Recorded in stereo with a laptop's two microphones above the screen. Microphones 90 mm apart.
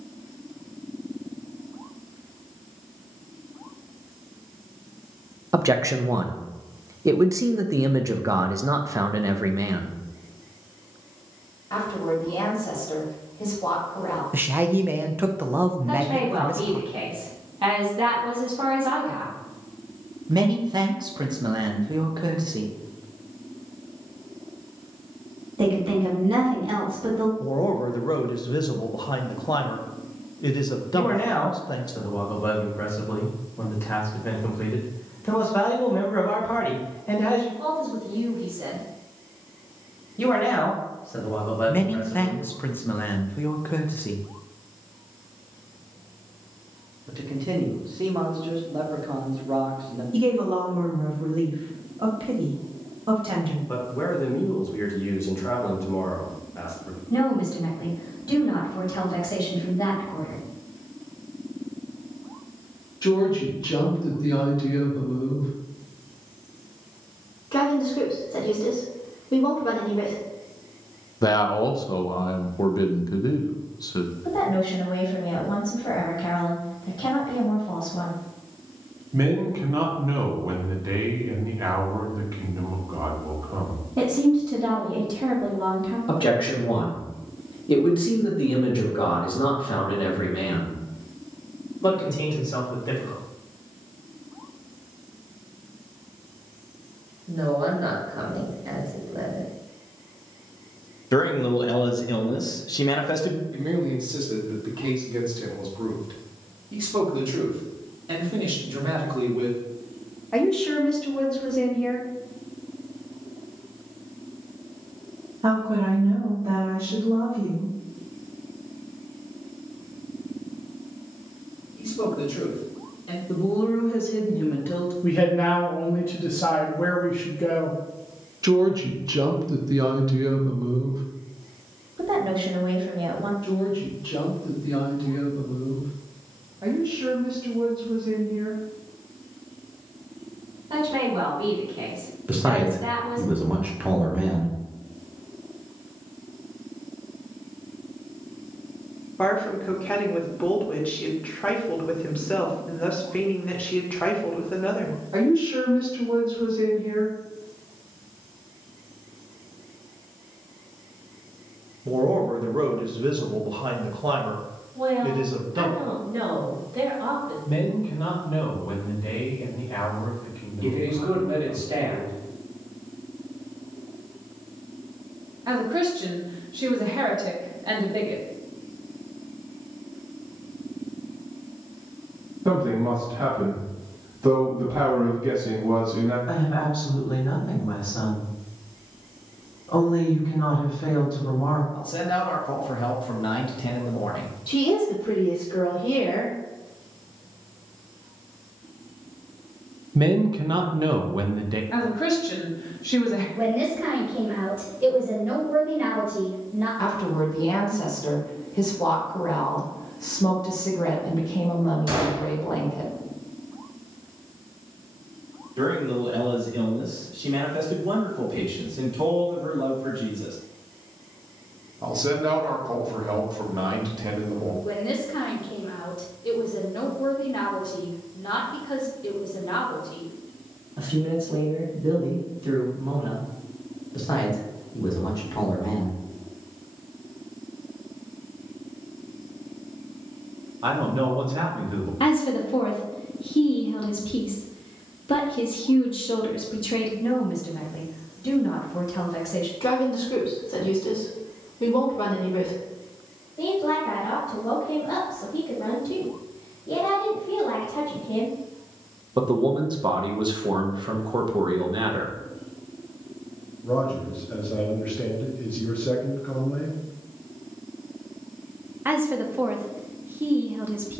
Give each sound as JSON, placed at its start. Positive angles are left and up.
{"t": 5.5, "sound": "a man speaking", "side_deg": -35, "distance_m": 0.5}
{"t": 11.7, "sound": "a woman speaking", "side_deg": 50, "distance_m": 2.0}
{"t": 14.3, "sound": "a man speaking", "side_deg": -25, "distance_m": 0.5}
{"t": 15.9, "sound": "a woman speaking", "side_deg": -70, "distance_m": 1.4}
{"t": 20.3, "sound": "a man speaking", "side_deg": -50, "distance_m": 0.7}
{"t": 25.6, "sound": "a woman speaking", "side_deg": -70, "distance_m": 1.6}
{"t": 27.4, "sound": "a man speaking", "side_deg": 50, "distance_m": 0.6}
{"t": 30.9, "sound": "a man speaking", "side_deg": 25, "distance_m": 1.5}
{"t": 37.5, "sound": "a woman speaking", "side_deg": -80, "distance_m": 2.0}
{"t": 40.2, "sound": "a man speaking", "side_deg": 25, "distance_m": 1.0}
{"t": 41.7, "sound": "a man speaking", "side_deg": 25, "distance_m": 0.6}
{"t": 47.1, "sound": "a man speaking", "side_deg": -50, "distance_m": 0.9}
{"t": 50.1, "sound": "a woman speaking", "side_deg": -70, "distance_m": 1.1}
{"t": 53.7, "sound": "a man speaking", "side_deg": 30, "distance_m": 1.0}
{"t": 57.1, "sound": "a woman speaking", "side_deg": 50, "distance_m": 2.0}
{"t": 63.0, "sound": "a woman speaking", "side_deg": 50, "distance_m": 1.6}
{"t": 67.5, "sound": "a woman speaking", "side_deg": 60, "distance_m": 1.9}
{"t": 71.2, "sound": "a man speaking", "side_deg": 45, "distance_m": 0.5}
{"t": 74.2, "sound": "a woman speaking", "side_deg": 55, "distance_m": 1.5}
{"t": 79.1, "sound": "a man speaking", "side_deg": -40, "distance_m": 1.2}
{"t": 84.0, "sound": "a woman speaking", "side_deg": -45, "distance_m": 0.9}
{"t": 86.1, "sound": "a man speaking", "side_deg": 70, "distance_m": 1.3}
{"t": 91.8, "sound": "a man speaking", "side_deg": 50, "distance_m": 1.7}
{"t": 97.3, "sound": "a woman speaking", "side_deg": -50, "distance_m": 1.4}
{"t": 101.1, "sound": "a man speaking", "side_deg": 45, "distance_m": 0.5}
{"t": 103.5, "sound": "a man speaking", "side_deg": -55, "distance_m": 1.2}
{"t": 106.7, "sound": "a man speaking", "side_deg": -65, "distance_m": 1.7}
{"t": 110.3, "sound": "a woman speaking", "side_deg": 10, "distance_m": 1.1}
{"t": 115.4, "sound": "a woman speaking", "side_deg": -80, "distance_m": 1.3}
{"t": 121.8, "sound": "a man speaking", "side_deg": 85, "distance_m": 2.0}
{"t": 123.3, "sound": "a woman speaking", "side_deg": 25, "distance_m": 0.9}
{"t": 125.0, "sound": "a man speaking", "side_deg": 30, "distance_m": 0.5}
{"t": 128.4, "sound": "a woman speaking", "side_deg": -45, "distance_m": 0.6}
{"t": 132.0, "sound": "a woman speaking", "side_deg": -60, "distance_m": 0.8}
{"t": 133.4, "sound": "a woman speaking", "side_deg": 65, "distance_m": 2.0}
{"t": 136.6, "sound": "a woman speaking", "side_deg": -50, "distance_m": 1.1}
{"t": 140.7, "sound": "a woman speaking", "side_deg": -75, "distance_m": 2.5}
{"t": 142.3, "sound": "a man speaking", "side_deg": -20, "distance_m": 0.8}
{"t": 149.2, "sound": "a woman speaking", "side_deg": 15, "distance_m": 0.8}
{"t": 155.1, "sound": "a woman speaking", "side_deg": -75, "distance_m": 2.5}
{"t": 161.8, "sound": "a man speaking", "side_deg": -55, "distance_m": 1.0}
{"t": 164.8, "sound": "a woman speaking", "side_deg": -55, "distance_m": 1.7}
{"t": 167.4, "sound": "a man speaking", "side_deg": 75, "distance_m": 2.0}
{"t": 170.6, "sound": "a man speaking", "side_deg": -65, "distance_m": 2.5}
{"t": 175.5, "sound": "a woman speaking", "side_deg": -50, "distance_m": 1.4}
{"t": 182.4, "sound": "a man speaking", "side_deg": -50, "distance_m": 1.9}
{"t": 186.3, "sound": "a woman speaking", "side_deg": 80, "distance_m": 2.0}
{"t": 191.7, "sound": "a man speaking", "side_deg": 65, "distance_m": 0.7}
{"t": 194.5, "sound": "a woman speaking", "side_deg": 70, "distance_m": 2.5}
{"t": 199.9, "sound": "a man speaking", "side_deg": -50, "distance_m": 0.5}
{"t": 201.7, "sound": "a woman speaking", "side_deg": 45, "distance_m": 1.1}
{"t": 203.4, "sound": "a woman speaking", "side_deg": -35, "distance_m": 1.2}
{"t": 206.8, "sound": "a woman speaking", "side_deg": 45, "distance_m": 1.2}
{"t": 211.9, "sound": "a gunshot", "side_deg": -65, "distance_m": 1.5}
{"t": 215.6, "sound": "a man speaking", "side_deg": -85, "distance_m": 2.0}
{"t": 221.8, "sound": "a man speaking", "side_deg": -50, "distance_m": 0.9}
{"t": 224.6, "sound": "a woman speaking", "side_deg": 55, "distance_m": 1.0}
{"t": 230.8, "sound": "a man speaking", "side_deg": -75, "distance_m": 1.8}
{"t": 233.9, "sound": "a man speaking", "side_deg": 50, "distance_m": 1.1}
{"t": 240.6, "sound": "a man speaking", "side_deg": -60, "distance_m": 1.3}
{"t": 242.0, "sound": "a woman speaking", "side_deg": 75, "distance_m": 1.1}
{"t": 247.0, "sound": "a woman speaking", "side_deg": 40, "distance_m": 1.3}
{"t": 249.6, "sound": "a woman speaking", "side_deg": 70, "distance_m": 1.9}
{"t": 253.4, "sound": "a woman speaking", "side_deg": 40, "distance_m": 1.8}
{"t": 259.2, "sound": "a man speaking", "side_deg": -55, "distance_m": 0.8}
{"t": 263.6, "sound": "a man speaking", "side_deg": 20, "distance_m": 0.8}
{"t": 268.9, "sound": "a woman speaking", "side_deg": -25, "distance_m": 0.5}